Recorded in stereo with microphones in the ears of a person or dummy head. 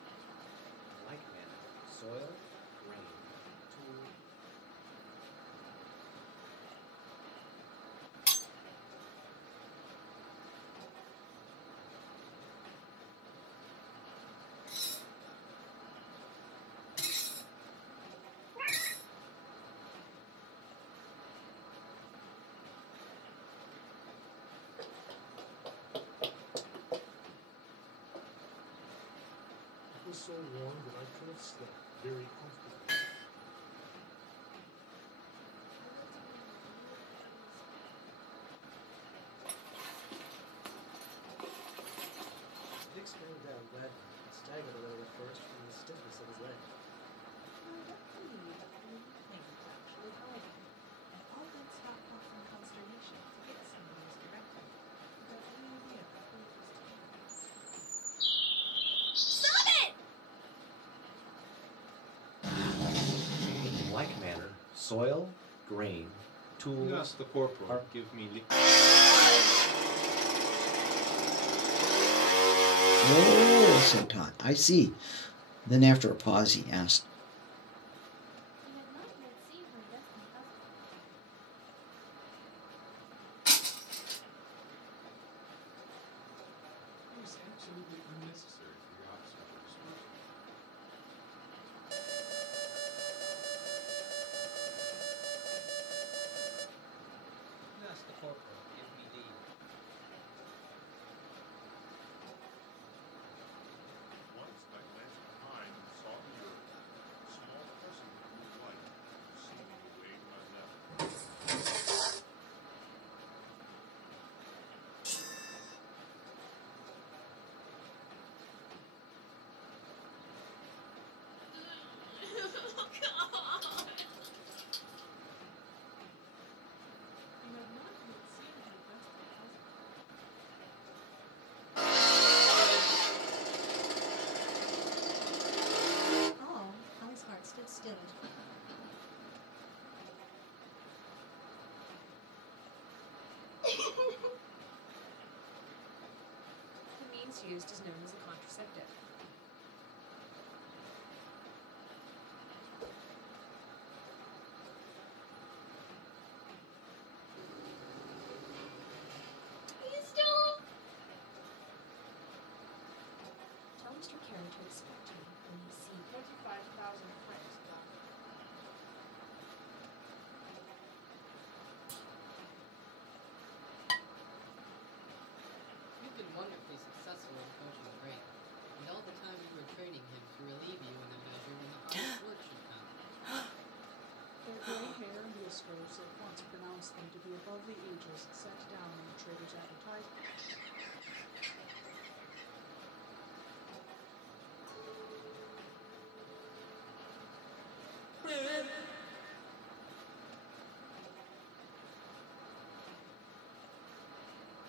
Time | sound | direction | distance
0.9 | a man speaking | 55° right (ahead or behind) | 0.8 m
8.3 | breaking glass | 55° left (ahead or behind) | 2.0 m
14.7 | dishes clattering | 75° left (ahead or behind) | 1.9 m
18.6 | a cat meowing | 5° right (ahead or behind) | 0.5 m
24.8 | running footsteps | 25° right (ahead or behind) | 1.3 m
29.9 | a man speaking | 55° left (ahead or behind) | 1.1 m
32.9 | hammering | 60° left (ahead or behind) | 1.2 m
35.8 | a woman speaking | 60° left (ahead or behind) | 1.2 m
39.5 | dishes clattering | 5° right (ahead or behind) | 0.6 m
42.9 | a man speaking | 30° left (ahead or behind) | 0.9 m
47.6 | a woman speaking | 15° left (ahead or behind) | 0.7 m
51.3 | a woman speaking | 75° left (ahead or behind) | 2 m
57.3 | a bird | 55° left (ahead or behind) | 2.0 m
59.3 | a shout | 20° left (ahead or behind) | 0.6 m
62.4 | a zipper | 35° left (ahead or behind) | 1.0 m
63.8 | a man speaking | 10° left (ahead or behind) | 0.7 m
66.8 | a man speaking | 45° left (ahead or behind) | 1.5 m
68.5 | a drill | 75° left (ahead or behind) | 2 m
73.0 | a man speaking | 35° left (ahead or behind) | 0.5 m
78.7 | a woman speaking | 35° right (ahead or behind) | 0.8 m
83.5 | breaking glass | 35° left (ahead or behind) | 0.8 m
87.1 | a man speaking | 55° left (ahead or behind) | 1.3 m
91.9 | an alarm | 65° right (ahead or behind) | 0.7 m
97.7 | a man speaking | 45° right (ahead or behind) | 0.9 m
104.3 | a man speaking | 65° left (ahead or behind) | 0.9 m
110.9 | crushing | 25° right (ahead or behind) | 1.0 m
115.0 | a chime | 60° left (ahead or behind) | 1.2 m
121.5 | crying | 60° left (ahead or behind) | 1.9 m
123.6 | keys jangling | 60° left (ahead or behind) | 1.6 m
127.4 | a woman speaking | 50° left (ahead or behind) | 0.6 m
131.8 | a drill | 75° left (ahead or behind) | 2.0 m
136.4 | a woman speaking | 65° left (ahead or behind) | 0.7 m
138.2 | a cough | 60° left (ahead or behind) | 1.9 m
143.6 | a giggle | 60° left (ahead or behind) | 0.7 m
147.0 | a woman speaking | 70° right (ahead or behind) | 0.7 m
152.8 | a whoosh | 35° left (ahead or behind) | 1.2 m
157.4 | a sliding door | 55° right (ahead or behind) | 0.7 m
159.8 | crying | 35° left (ahead or behind) | 0.7 m
163.8 | a woman speaking | 75° left (ahead or behind) | 1.8 m
166.1 | a woman speaking | 65° left (ahead or behind) | 1.6 m
171.9 | a clunk | 25° right (ahead or behind) | 0.9 m
173.9 | dishes clattering | 40° left (ahead or behind) | 0.5 m
176.0 | a man speaking | 55° left (ahead or behind) | 1.6 m
181.9 | a gasp | centre (ahead or behind) | 0.5 m
184.4 | a woman speaking | 25° right (ahead or behind) | 0.6 m
190.2 | a bird | 30° left (ahead or behind) | 0.8 m
194.7 | a clink | 75° left (ahead or behind) | 2 m
198.2 | singing | 25° left (ahead or behind) | 0.9 m